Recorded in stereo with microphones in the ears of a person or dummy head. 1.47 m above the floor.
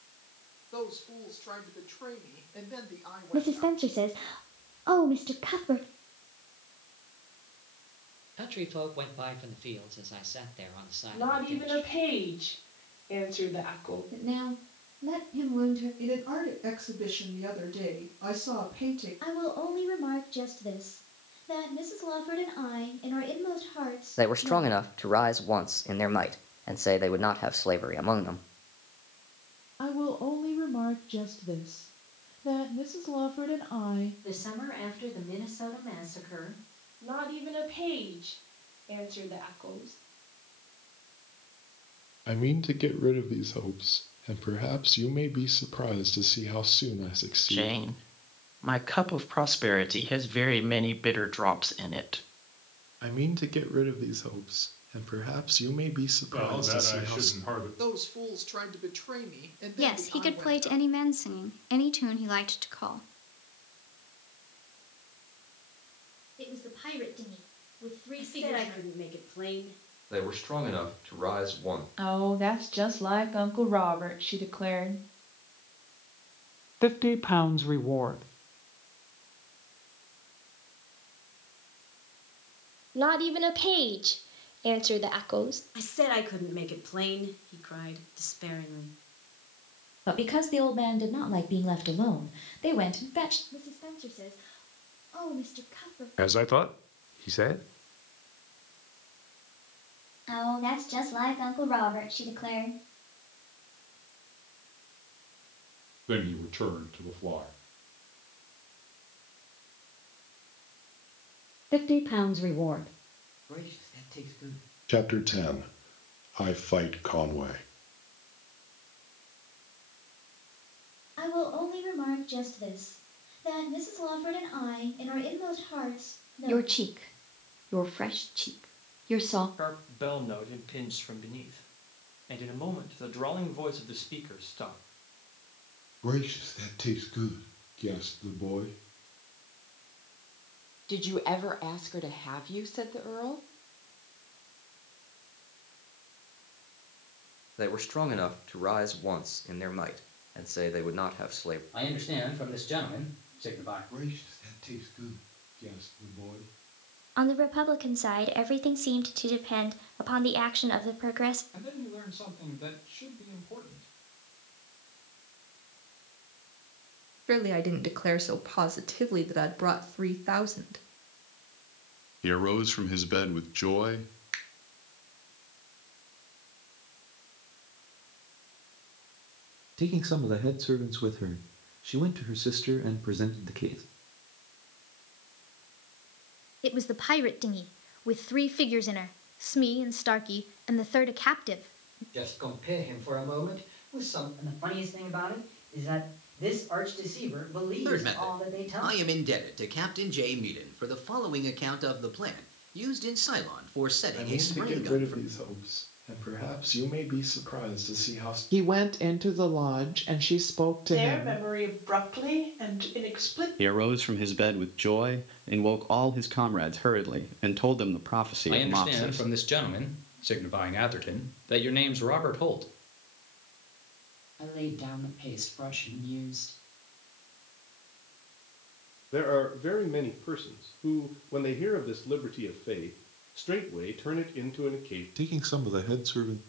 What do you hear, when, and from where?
0.7 s a woman speaking: 25° left (ahead or behind), 3.5 m; by 3.7 s 10° right (ahead or behind), 3 m
3.3 s a woman speaking: 30° right (ahead or behind), 0.5 m
8.4 s a man speaking: 40° right (ahead or behind), 1.9 m
11.1 s a woman speaking: 30° left (ahead or behind), 4 m
14.1 s a woman speaking: 50° right (ahead or behind), 3 m
16.0 s a woman speaking: 70° right (ahead or behind), 2.5 m
19.2 s a woman speaking: 25° left (ahead or behind), 2 m
24.2 s a man speaking: 15° left (ahead or behind), 0.5 m
29.8 s a woman speaking: 25° left (ahead or behind), 0.8 m
34.2 s a woman speaking: 15° left (ahead or behind), 4 m
37.0 s a woman speaking: 35° right (ahead or behind), 3 m
42.3 s a man speaking: 35° left (ahead or behind), 0.7 m
47.5 s a woman speaking: 5° right (ahead or behind), 0.7 m
53.0 s a man speaking: 85° right, 1.1 m
56.3 s a man speaking: 5° right (ahead or behind), 3 m
57.8 s a woman speaking: 60° right (ahead or behind), 1.7 m
59.8 s a woman speaking: 70° left (ahead or behind), 0.8 m
66.4 s a woman speaking: centre (ahead or behind), 3.5 m
68.2 s a woman speaking: 45° left (ahead or behind), 1.7 m
70.1 s a man speaking: 10° right (ahead or behind), 3 m
72.0 s a woman speaking: 10° right (ahead or behind), 1.7 m
76.8 s a woman speaking: 15° left (ahead or behind), 0.7 m
83.0 s a woman speaking: 25° right (ahead or behind), 1.0 m
85.8 s a woman speaking: 80° left, 1.7 m
90.1 s a woman speaking: 40° left (ahead or behind), 1.4 m
93.5 s a woman speaking: 20° left (ahead or behind), 1.9 m
96.2 s a man speaking: 65° left (ahead or behind), 0.6 m
100.3 s a woman speaking: 25° left (ahead or behind), 3 m
106.1 s a man speaking: 65° right (ahead or behind), 1.2 m
111.7 s a woman speaking: 15° left (ahead or behind), 0.8 m
113.5 s a man speaking: 15° left (ahead or behind), 2.5 m
114.9 s a man speaking: 35° left (ahead or behind), 1.2 m
121.2 s a woman speaking: 30° left (ahead or behind), 4.5 m
126.5 s a woman speaking: 5° right (ahead or behind), 0.7 m
129.6 s a man speaking: 25° left (ahead or behind), 1.7 m
136.0 s a man speaking: 35° left (ahead or behind), 1.6 m
140.9 s a woman speaking: 20° left (ahead or behind), 1.2 m
147.6 s a man speaking: 50° left (ahead or behind), 1.0 m
151.7 s a man speaking: 5° left (ahead or behind), 4 m
153.9 s a man speaking: 15° right (ahead or behind), 3 m
157.2 s a woman speaking: 75° right (ahead or behind), 0.9 m
161.5 s a man speaking: 25° left (ahead or behind), 3.5 m
167.3 s a woman speaking: 65° right (ahead or behind), 1.0 m
172.2 s a man speaking: 85° left, 0.9 m
174.3 s a finger snap: 70° right (ahead or behind), 1.1 m
179.8 s a man speaking: 65° right (ahead or behind), 0.9 m
186.6 s a woman speaking: 55° left (ahead or behind), 0.6 m
192.1 s a man speaking: 40° right (ahead or behind), 4 m
194.4 s a man speaking: 30° right (ahead or behind), 5 m
197.8 s a man speaking: 80° right, 1.3 m
204.2 s a man speaking: 10° left (ahead or behind), 3 m
208.5 s a woman speaking: 30° right (ahead or behind), 0.6 m
210.9 s a woman speaking: 25° right (ahead or behind), 4 m
213.6 s a man speaking: 35° right (ahead or behind), 0.6 m
218.5 s a man speaking: 55° left (ahead or behind), 1.5 m
224.4 s a woman speaking: 40° left (ahead or behind), 3 m
229.1 s a man speaking: 35° left (ahead or behind), 1.1 m
235.2 s a man speaking: 75° right (ahead or behind), 0.8 m